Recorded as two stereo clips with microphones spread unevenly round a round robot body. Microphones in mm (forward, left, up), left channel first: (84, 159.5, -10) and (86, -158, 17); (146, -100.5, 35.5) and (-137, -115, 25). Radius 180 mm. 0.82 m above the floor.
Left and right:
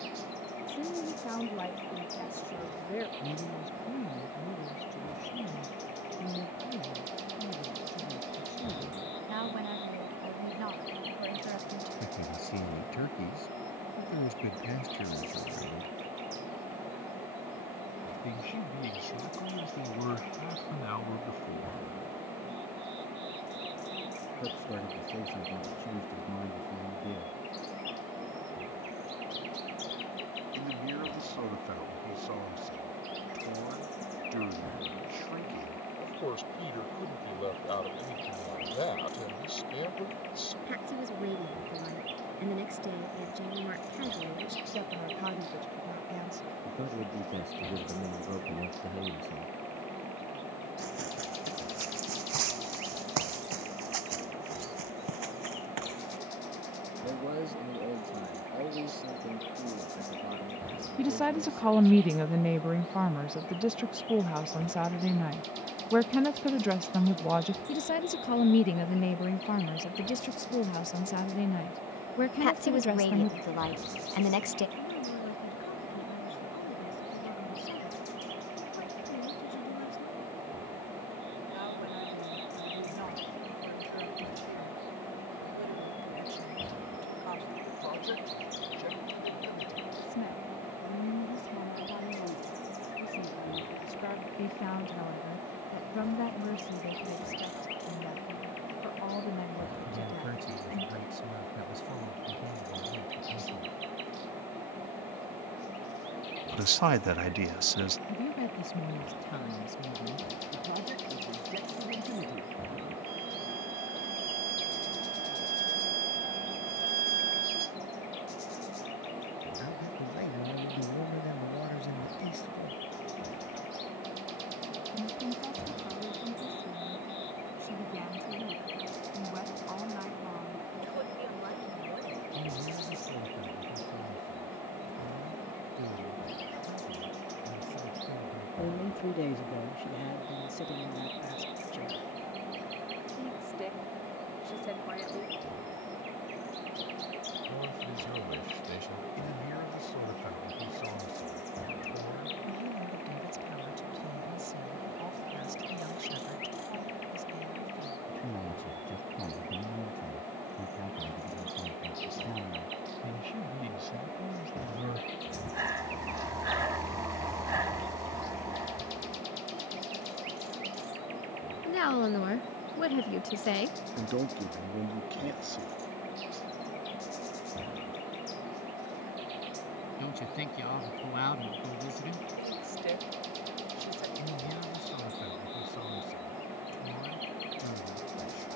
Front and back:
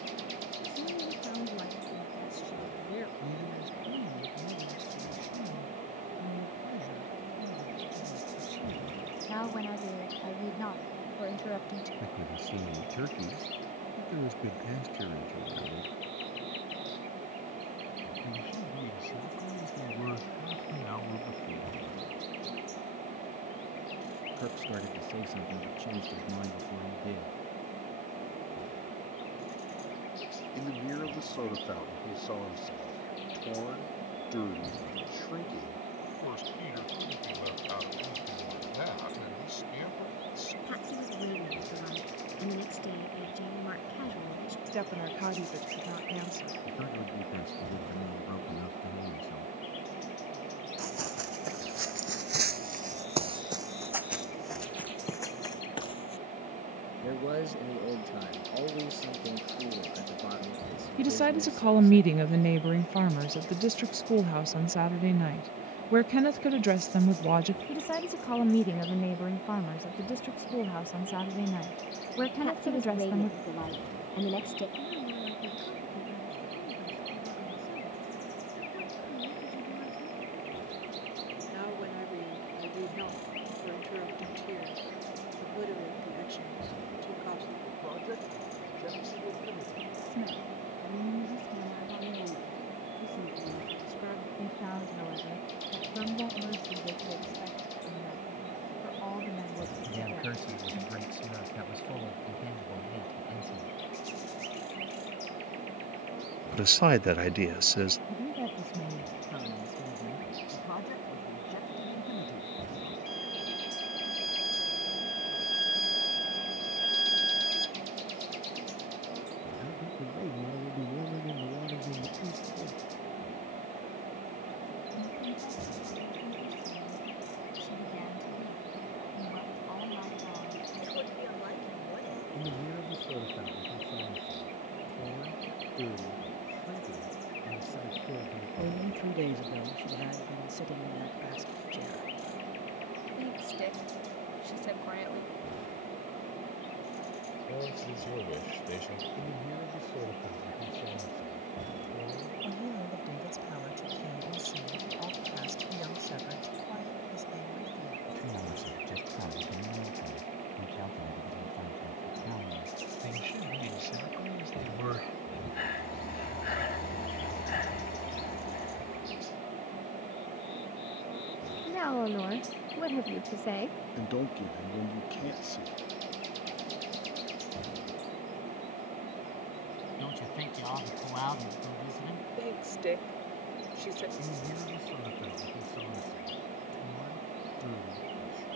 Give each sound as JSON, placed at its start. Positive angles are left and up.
{"t": 0.7, "sound": "a woman speaking", "azimuth_deg": 15}
{"t": 3.2, "sound": "a woman speaking", "azimuth_deg": 160}
{"t": 9.3, "sound": "a woman speaking", "azimuth_deg": -75}
{"t": 12.0, "sound": "a man speaking", "azimuth_deg": 135}
{"t": 18.2, "sound": "a man speaking", "azimuth_deg": 55}
{"t": 24.4, "sound": "a man speaking", "azimuth_deg": 170}
{"t": 30.5, "sound": "a man speaking", "azimuth_deg": -75}
{"t": 36.0, "sound": "a man speaking", "azimuth_deg": 15}
{"t": 40.6, "sound": "a woman speaking", "azimuth_deg": -30}
{"t": 44.7, "sound": "a woman speaking", "azimuth_deg": -150}
{"t": 46.6, "sound": "a man speaking", "azimuth_deg": -20}
{"t": 50.8, "sound": "running footsteps", "azimuth_deg": -150}
{"t": 57.0, "sound": "a man speaking", "azimuth_deg": -150}
{"t": 61.0, "sound": "a woman speaking", "azimuth_deg": 175}
{"t": 67.7, "sound": "a woman speaking", "azimuth_deg": 85}
{"t": 72.4, "sound": "a woman speaking", "azimuth_deg": 80}
{"t": 74.8, "sound": "a woman speaking", "azimuth_deg": 65}
{"t": 81.5, "sound": "a woman speaking", "azimuth_deg": -120}
{"t": 87.7, "sound": "a man speaking", "azimuth_deg": 100}
{"t": 90.0, "sound": "a woman speaking", "azimuth_deg": 130}
{"t": 94.4, "sound": "a woman speaking", "azimuth_deg": 90}
{"t": 99.8, "sound": "a man speaking", "azimuth_deg": -90}
{"t": 106.5, "sound": "a man speaking", "azimuth_deg": -120}
{"t": 108.1, "sound": "a woman speaking", "azimuth_deg": 105}
{"t": 110.5, "sound": "a man speaking", "azimuth_deg": -30}
{"t": 113.1, "sound": "a violin", "azimuth_deg": -90}
{"t": 119.6, "sound": "a man speaking", "azimuth_deg": 100}
{"t": 124.9, "sound": "a woman speaking", "azimuth_deg": -5}
{"t": 130.8, "sound": "a woman speaking", "azimuth_deg": -45}
{"t": 132.3, "sound": "a man speaking", "azimuth_deg": -75}
{"t": 138.6, "sound": "a man speaking", "azimuth_deg": 150}
{"t": 143.2, "sound": "a woman speaking", "azimuth_deg": 180}
{"t": 147.5, "sound": "a man speaking", "azimuth_deg": -60}
{"t": 149.2, "sound": "a man speaking", "azimuth_deg": 115}
{"t": 152.4, "sound": "a woman speaking", "azimuth_deg": -95}
{"t": 158.1, "sound": "a man speaking", "azimuth_deg": 175}
{"t": 163.0, "sound": "a man speaking", "azimuth_deg": -160}
{"t": 165.3, "sound": "breathing", "azimuth_deg": -25}
{"t": 171.7, "sound": "a woman speaking", "azimuth_deg": 85}
{"t": 174.0, "sound": "a man speaking", "azimuth_deg": -35}
{"t": 180.0, "sound": "a man speaking", "azimuth_deg": 30}
{"t": 182.4, "sound": "a woman speaking", "azimuth_deg": -120}
{"t": 184.2, "sound": "a man speaking", "azimuth_deg": 120}